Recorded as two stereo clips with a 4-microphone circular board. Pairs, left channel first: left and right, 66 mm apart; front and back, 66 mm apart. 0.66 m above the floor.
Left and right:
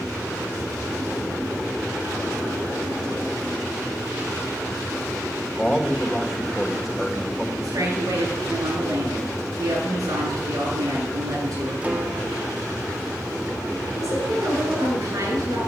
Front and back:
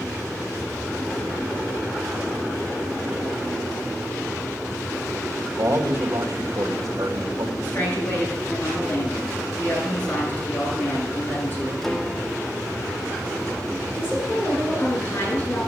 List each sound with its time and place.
5.6 s a man speaking: 170° right, 2.5 m
7.6 s a woman speaking: 60° right, 9 m
11.8 s a piano: 75° right, 1.0 m
13.9 s a woman speaking: 60° right, 8 m